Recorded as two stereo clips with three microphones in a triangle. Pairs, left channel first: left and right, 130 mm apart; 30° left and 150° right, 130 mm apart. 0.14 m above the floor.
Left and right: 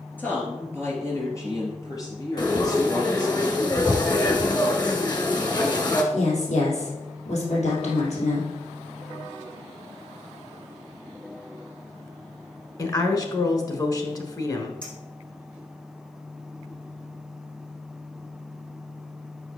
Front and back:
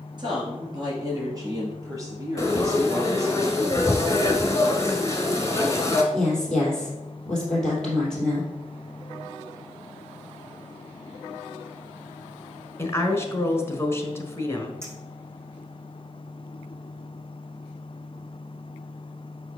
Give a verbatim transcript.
Some, by energy and perseverance. Yes, yes, whispered Doctor Martineau. An Irish girl's devotion to freedom.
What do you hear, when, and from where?
0.2 s a woman speaking: 165° left, 2.5 m; by 3.4 s 145° left, 4 m
2.4 s frying: 75° left, 1.3 m
6.1 s a woman speaking: 115° left, 3 m
12.8 s a woman speaking: 75° left, 1.1 m
14.8 s a clink: 140° left, 4 m